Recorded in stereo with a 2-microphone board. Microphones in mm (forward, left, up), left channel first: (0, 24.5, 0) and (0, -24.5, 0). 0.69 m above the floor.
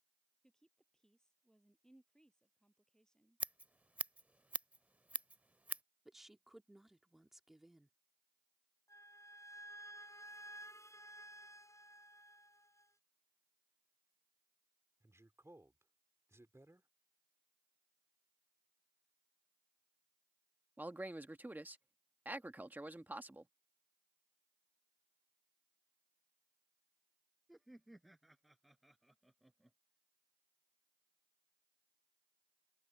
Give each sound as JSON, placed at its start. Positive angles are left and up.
{"t": 0.4, "sound": "a woman speaking", "side_deg": 10}
{"t": 3.4, "sound": "scissors", "side_deg": -30}
{"t": 6.0, "sound": "a woman speaking", "side_deg": -5}
{"t": 8.9, "sound": "a flute", "side_deg": 75}
{"t": 15.0, "sound": "a man speaking", "side_deg": -65}
{"t": 20.8, "sound": "a man speaking", "side_deg": -35}
{"t": 27.5, "sound": "laughter", "side_deg": 0}